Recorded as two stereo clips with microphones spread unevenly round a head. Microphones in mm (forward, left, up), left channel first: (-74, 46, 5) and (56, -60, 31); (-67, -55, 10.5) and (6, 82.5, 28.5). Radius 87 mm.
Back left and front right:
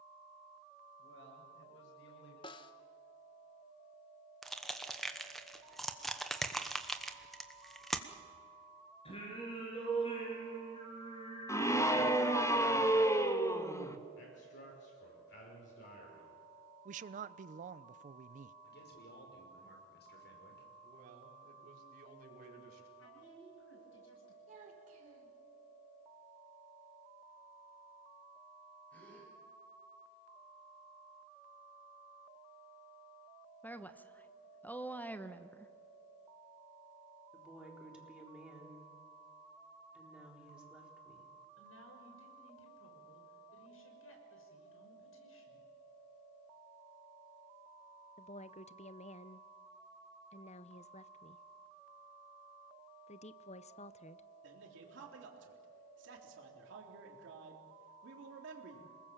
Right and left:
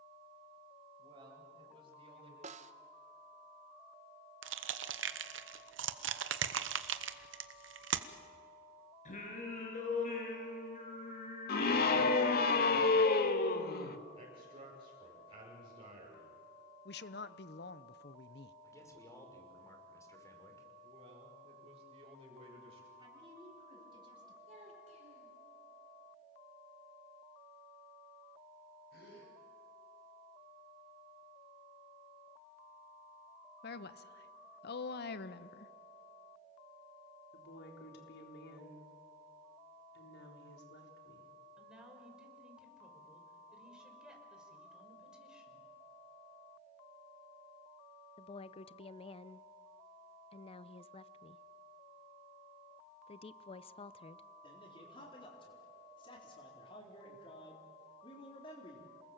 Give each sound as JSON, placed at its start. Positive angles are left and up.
{"t": 1.0, "sound": "a man speaking", "azimuth_deg": 120, "distance_m": 9.0}
{"t": 2.4, "sound": "a snare drum", "azimuth_deg": 75, "distance_m": 0.8}
{"t": 4.4, "sound": "crushing", "azimuth_deg": 50, "distance_m": 1.0}
{"t": 9.1, "sound": "singing", "azimuth_deg": -160, "distance_m": 7.0}
{"t": 11.5, "sound": "a scream", "azimuth_deg": -145, "distance_m": 2.0}
{"t": 14.2, "sound": "a man speaking", "azimuth_deg": 115, "distance_m": 6.0}
{"t": 16.9, "sound": "a man speaking", "azimuth_deg": -80, "distance_m": 0.7}
{"t": 18.6, "sound": "a man speaking", "azimuth_deg": 170, "distance_m": 5.5}
{"t": 20.8, "sound": "a man speaking", "azimuth_deg": 5, "distance_m": 5.0}
{"t": 23.0, "sound": "a woman speaking", "azimuth_deg": 125, "distance_m": 10.0}
{"t": 24.5, "sound": "a child speaking", "azimuth_deg": 10, "distance_m": 4.5}
{"t": 28.9, "sound": "a gasp", "azimuth_deg": -135, "distance_m": 8.5}
{"t": 33.6, "sound": "a woman speaking", "azimuth_deg": -135, "distance_m": 1.1}
{"t": 37.3, "sound": "a woman speaking", "azimuth_deg": -125, "distance_m": 4.0}
{"t": 41.6, "sound": "a woman speaking", "azimuth_deg": 145, "distance_m": 5.5}
{"t": 48.2, "sound": "a woman speaking", "azimuth_deg": -170, "distance_m": 0.6}
{"t": 54.4, "sound": "a man speaking", "azimuth_deg": -55, "distance_m": 4.0}